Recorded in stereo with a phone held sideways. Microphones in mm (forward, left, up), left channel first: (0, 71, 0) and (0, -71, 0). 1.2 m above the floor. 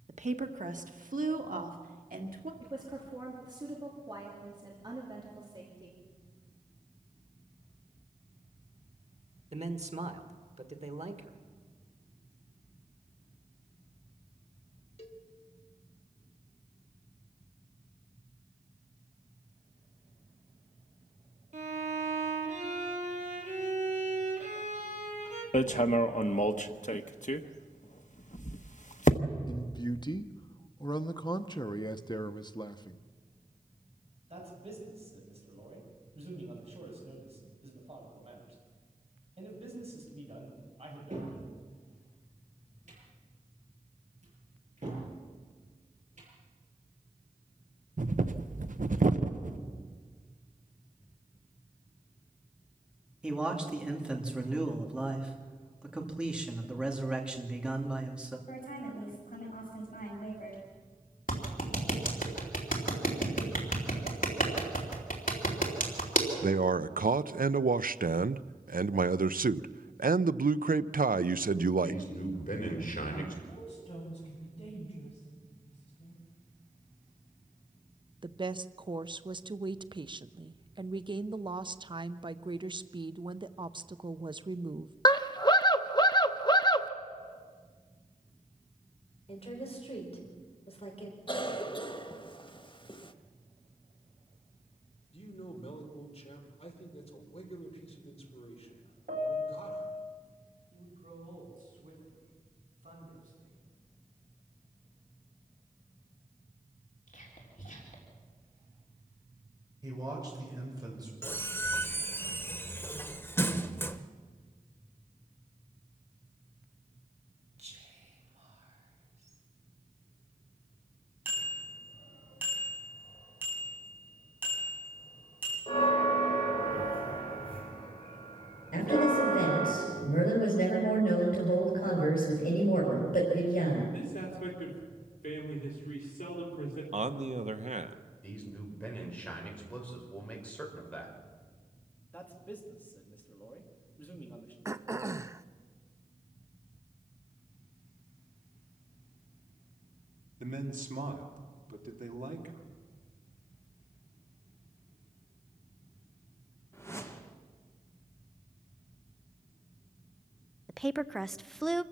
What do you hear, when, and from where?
0.1 s a woman speaking: 55° right (ahead or behind), 1.2 m; by 2.5 s 75° right (ahead or behind), 2.5 m
2.6 s a woman speaking: 30° right (ahead or behind), 3 m
9.5 s a man speaking: 50° right (ahead or behind), 1.6 m
15.0 s a cowbell: 45° left (ahead or behind), 1.6 m
21.5 s a violin: 60° right (ahead or behind), 3 m
25.5 s hammering: 60° left (ahead or behind), 0.8 m
29.5 s a man speaking: 30° left (ahead or behind), 0.7 m
34.3 s a man speaking: 45° right (ahead or behind), 6.5 m
41.1 s a cupboard door: 55° right (ahead or behind), 8.5 m
48.0 s breathing: 65° right (ahead or behind), 0.8 m
53.2 s a man speaking: 5° right (ahead or behind), 2.5 m
58.5 s a woman speaking: 85° left, 5.5 m
61.3 s a clap: 75° left (ahead or behind), 3 m
66.4 s a man speaking: 80° right, 0.5 m
71.8 s a man speaking: 80° left, 4 m
73.5 s a woman speaking: 35° left (ahead or behind), 7.5 m
78.2 s a woman speaking: 35° right (ahead or behind), 0.6 m
85.0 s a scream: 30° left (ahead or behind), 0.7 m
89.3 s a woman speaking: 45° left (ahead or behind), 5.5 m
91.3 s a cough: 35° left (ahead or behind), 1.2 m
95.1 s a man speaking: 45° left (ahead or behind), 3.5 m
99.1 s a piano: 85° right, 2.5 m
100.7 s a man speaking: 70° right (ahead or behind), 8 m
107.1 s whispering: 65° left (ahead or behind), 3.5 m
109.8 s a man speaking: 25° right (ahead or behind), 6.5 m
111.2 s a squeak: 15° left (ahead or behind), 0.9 m
117.6 s whispering: 50° right (ahead or behind), 6.5 m
121.2 s a bicycle bell: 15° right (ahead or behind), 7 m
125.7 s a bell: 40° left (ahead or behind), 4.5 m
128.7 s a woman speaking: 85° left, 5 m
133.9 s a man speaking: 80° left, 3.5 m
136.9 s a man speaking: 55° right (ahead or behind), 0.9 m
138.2 s a man speaking: 10° left (ahead or behind), 4 m
142.1 s a man speaking: 10° left (ahead or behind), 3 m
144.7 s throat clearing: 20° right (ahead or behind), 0.5 m
150.4 s a man speaking: 65° right (ahead or behind), 2.5 m
156.7 s a whoosh: 20° left (ahead or behind), 1.4 m
160.7 s a woman speaking: centre (ahead or behind), 0.5 m